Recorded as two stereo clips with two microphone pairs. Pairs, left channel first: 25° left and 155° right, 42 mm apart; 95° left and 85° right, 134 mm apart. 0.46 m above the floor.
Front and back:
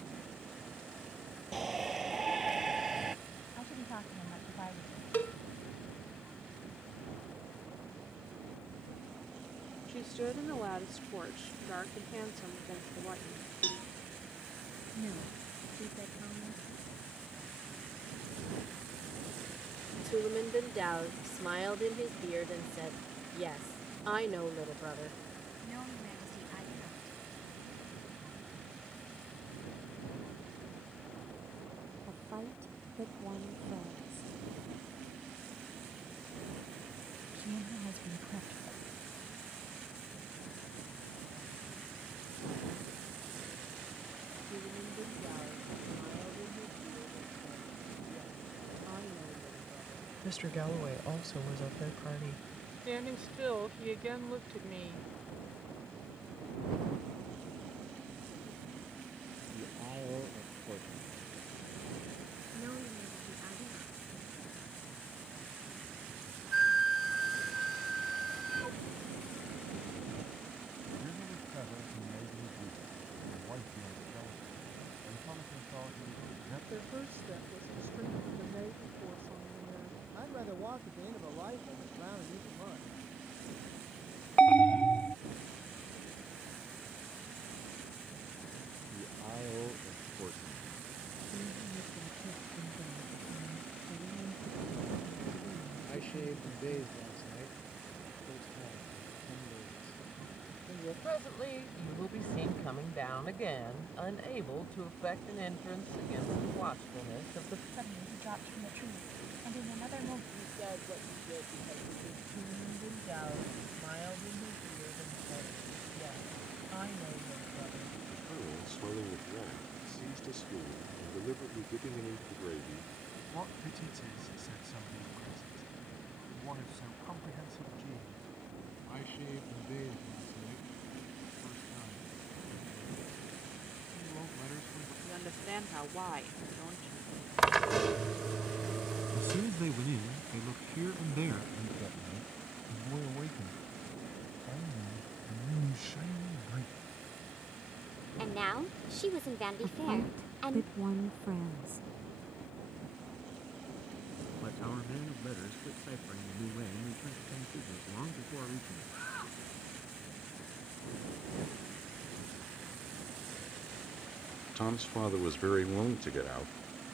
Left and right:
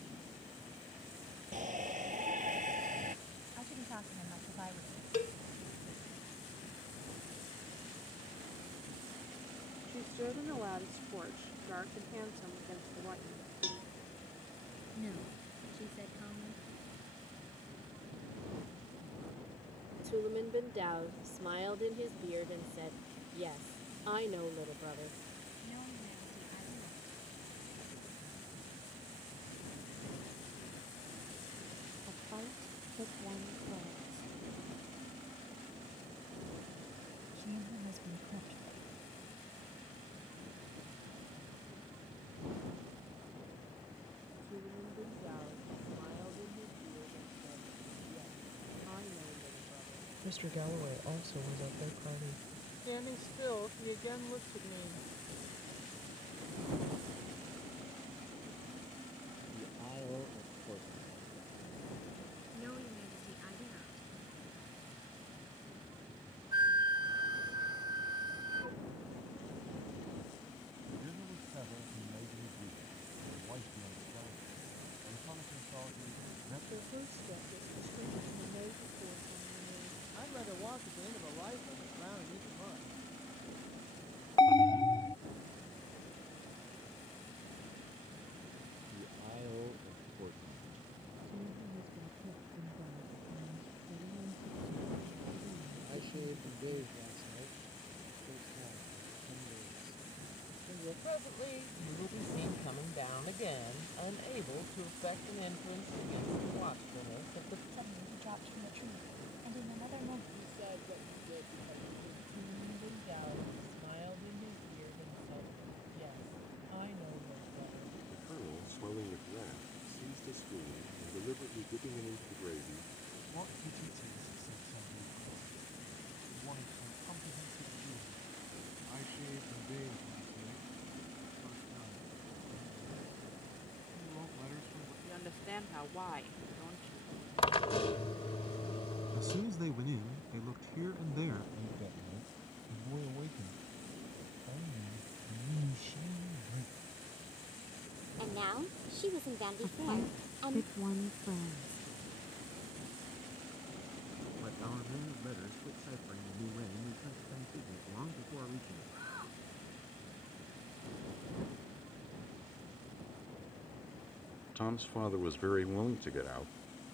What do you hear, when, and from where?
1.5 s a shout: 70° right
3.5 s a woman speaking: straight ahead
5.1 s a cowbell: 70° left
9.9 s a woman speaking: 40° right
13.6 s a cowbell: 10° right
14.9 s a woman speaking: straight behind
20.0 s a woman speaking: 80° right
25.6 s a woman speaking: 120° left
32.1 s a woman speaking: 150° right
37.4 s a woman speaking: 110° right
38.7 s a whoosh: 100° left
44.4 s a woman speaking: 160° right
50.2 s a woman speaking: 55° right
52.9 s a woman speaking: 145° left
59.5 s a man speaking: 170° left
62.5 s a woman speaking: 175° right
66.5 s a flute: 65° right
71.0 s a man speaking: 150° right
76.7 s a woman speaking: 125° right
80.1 s a man speaking: 175° right
84.4 s an alarm: 60° left
88.9 s a man speaking: 110° right
91.2 s a woman speaking: 40° right
95.8 s a man speaking: 35° right
101.0 s a woman speaking: 75° left
107.7 s a woman speaking: 125° right
110.3 s a woman speaking: 90° right
112.3 s a woman speaking: 85° right
118.1 s a man speaking: 60° left
123.3 s a man speaking: 115° left
128.9 s a man speaking: 10° right
135.0 s a woman speaking: 165° left
137.4 s a drill: 125° left
139.1 s a man speaking: 150° right
141.6 s a man speaking: 70° right
148.2 s a woman speaking: 55° right
149.6 s a woman speaking: 170° left
154.4 s a man speaking: 20° right
158.9 s a shout: 30° right
164.6 s a man speaking: 35° left